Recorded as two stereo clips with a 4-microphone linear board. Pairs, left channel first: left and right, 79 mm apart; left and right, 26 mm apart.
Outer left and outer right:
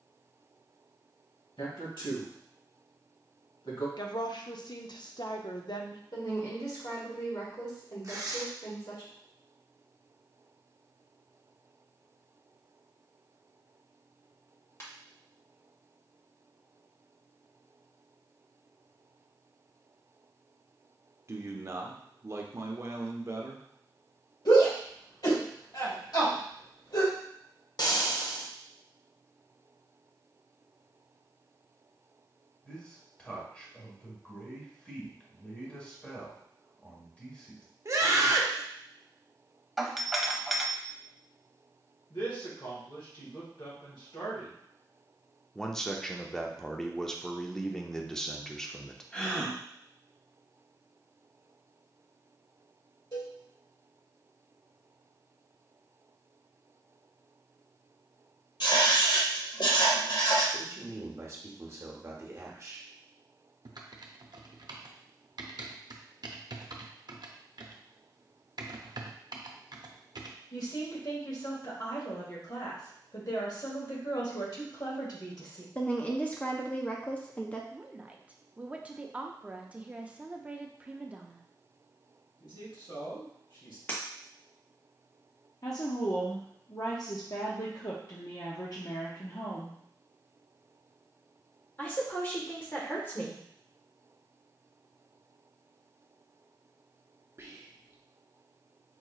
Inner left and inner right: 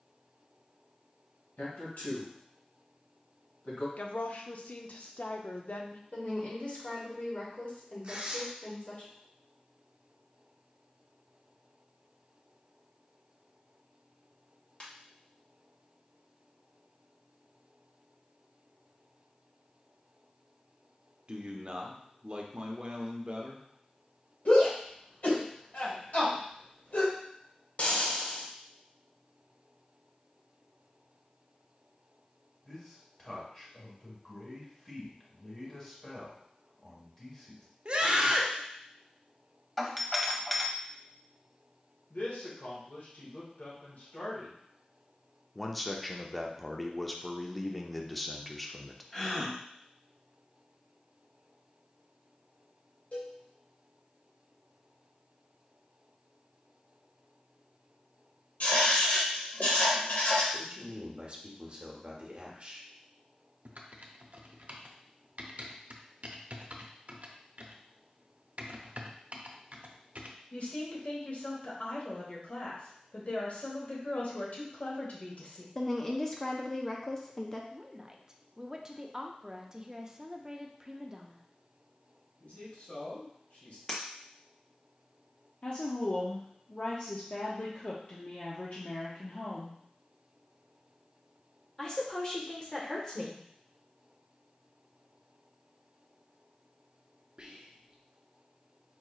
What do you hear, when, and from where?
1.6 s a man speaking: 85° left, 2.5 m
4.0 s a woman speaking: 60° left (ahead or behind), 0.5 m
6.1 s a woman speaking: 60° left (ahead or behind), 1.7 m
8.0 s tearing paper: 45° right (ahead or behind), 0.8 m
14.8 s a ringtone: 35° left (ahead or behind), 1.1 m
21.3 s a man speaking: 40° right (ahead or behind), 0.6 m
24.4 s a shout: 65° left (ahead or behind), 2 m
27.8 s frying: 55° left (ahead or behind), 0.7 m
32.6 s a man speaking: 15° left (ahead or behind), 1.4 m
37.9 s a scream: 40° right (ahead or behind), 0.8 m
39.8 s a doorbell: centre (ahead or behind), 0.6 m
42.1 s a man speaking: 70° left (ahead or behind), 1.7 m
45.5 s a man speaking: 5° left (ahead or behind), 0.5 m
49.1 s a gasp: 15° left (ahead or behind), 0.9 m
53.1 s a cowbell: 65° left (ahead or behind), 2.5 m
58.6 s writing: 70° left (ahead or behind), 1.0 m
60.5 s a man speaking: 40° right (ahead or behind), 1.0 m
63.6 s typing on a keyboard: 60° right (ahead or behind), 0.5 m
70.5 s a woman speaking: 55° left (ahead or behind), 1.2 m
75.8 s a woman speaking: 15° left (ahead or behind), 0.5 m
77.7 s a woman speaking: 20° right (ahead or behind), 0.5 m
82.4 s a man speaking: 65° left (ahead or behind), 1.8 m
83.9 s breaking glass: 25° left (ahead or behind), 0.8 m
85.6 s a woman speaking: 50° left (ahead or behind), 0.6 m
91.8 s a woman speaking: 25° left (ahead or behind), 1.3 m
97.4 s whispering: 35° right (ahead or behind), 0.7 m